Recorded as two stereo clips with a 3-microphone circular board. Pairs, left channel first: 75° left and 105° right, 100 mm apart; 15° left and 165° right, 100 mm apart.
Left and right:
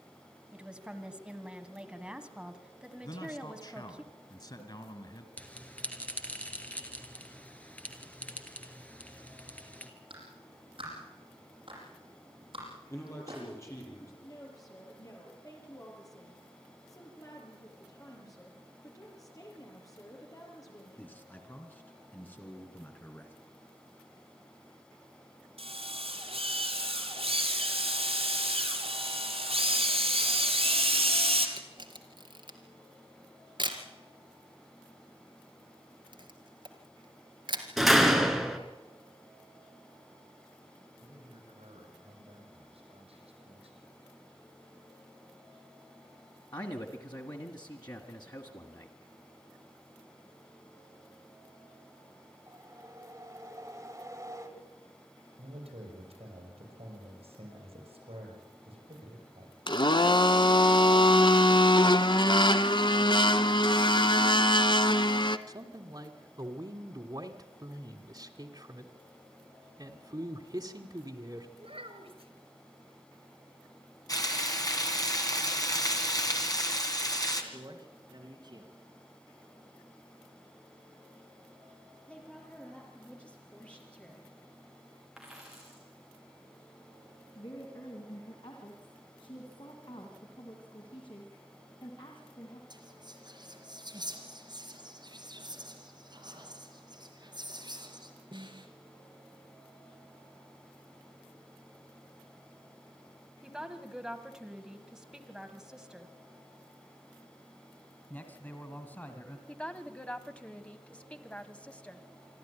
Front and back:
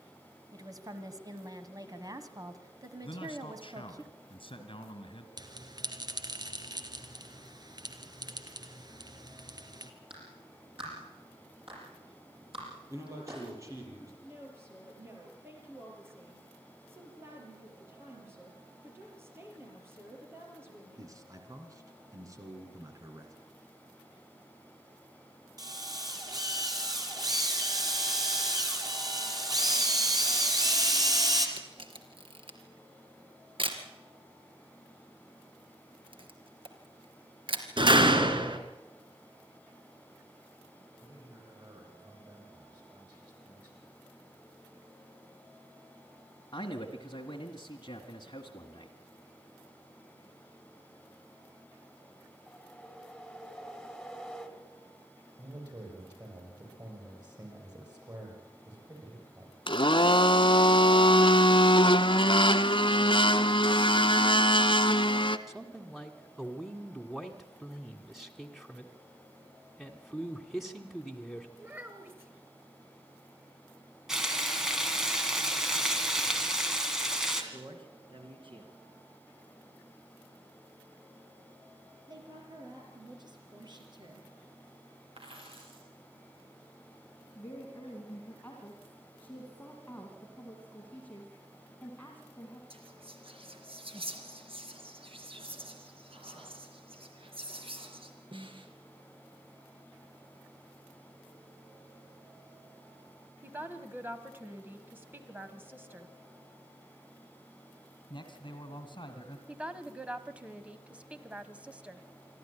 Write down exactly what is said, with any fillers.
It was from this inland lake of asphalt that the material was procured. And sat down on the head. Intellectual achievement. No, sir, no. Thank you all the same. So glad you took the time, sir. But don't stay now, sir. The bell is ringing. Yes, I promised, and so the matter rests. I knew it because I went in to see Jeff in his house one night. Inventory of the trail after forming the same as a square was pretty good. Something like a winged white flame escaped from it and flew hissing through the air. Very early in her efforts, she had sought out the public school teachers and asked for help. He thought it a good opportunity to speak about his sister. Next, they were alongside her. He thought it a good opportunity to speak about his sister.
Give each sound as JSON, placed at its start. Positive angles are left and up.
{"t": 0.5, "sound": "a woman speaking", "azimuth_deg": 180, "distance_m": 1.5}
{"t": 3.0, "sound": "a man speaking", "azimuth_deg": 35, "distance_m": 2.0}
{"t": 5.4, "sound": "a bell", "azimuth_deg": 150, "distance_m": 1.6}
{"t": 10.1, "sound": "a clap", "azimuth_deg": -140, "distance_m": 7.5}
{"t": 12.9, "sound": "a man speaking", "azimuth_deg": 135, "distance_m": 7.5}
{"t": 14.2, "sound": "a woman speaking", "azimuth_deg": 130, "distance_m": 5.5}
{"t": 21.0, "sound": "a man speaking", "azimuth_deg": 145, "distance_m": 2.5}
{"t": 25.6, "sound": "a drill", "azimuth_deg": -115, "distance_m": 3.0}
{"t": 31.6, "sound": "a camera shutter", "azimuth_deg": -140, "distance_m": 2.0}
{"t": 37.8, "sound": "a door slam", "azimuth_deg": 165, "distance_m": 1.9}
{"t": 41.0, "sound": "a man speaking", "azimuth_deg": -120, "distance_m": 8.5}
{"t": 46.5, "sound": "a man speaking", "azimuth_deg": 45, "distance_m": 1.5}
{"t": 52.5, "sound": "a whoosh", "azimuth_deg": -70, "distance_m": 1.9}
{"t": 55.4, "sound": "a man speaking", "azimuth_deg": -120, "distance_m": 7.0}
{"t": 59.7, "sound": "a blender", "azimuth_deg": 40, "distance_m": 0.7}
{"t": 65.5, "sound": "a man speaking", "azimuth_deg": -75, "distance_m": 1.4}
{"t": 71.6, "sound": "a child speaking", "azimuth_deg": -100, "distance_m": 2.5}
{"t": 74.1, "sound": "frying", "azimuth_deg": 110, "distance_m": 2.5}
{"t": 77.5, "sound": "a man speaking", "azimuth_deg": -140, "distance_m": 2.5}
{"t": 82.1, "sound": "a woman speaking", "azimuth_deg": 155, "distance_m": 5.5}
{"t": 85.2, "sound": "a dropped coin", "azimuth_deg": 170, "distance_m": 4.5}
{"t": 87.3, "sound": "a woman speaking", "azimuth_deg": 85, "distance_m": 2.5}
{"t": 92.7, "sound": "whispering", "azimuth_deg": -145, "distance_m": 4.5}
{"t": 98.3, "sound": "a snare drum", "azimuth_deg": -140, "distance_m": 2.0}
{"t": 103.4, "sound": "a woman speaking", "azimuth_deg": 180, "distance_m": 1.6}
{"t": 108.1, "sound": "a man speaking", "azimuth_deg": 15, "distance_m": 1.9}
{"t": 109.5, "sound": "a woman speaking", "azimuth_deg": 135, "distance_m": 1.0}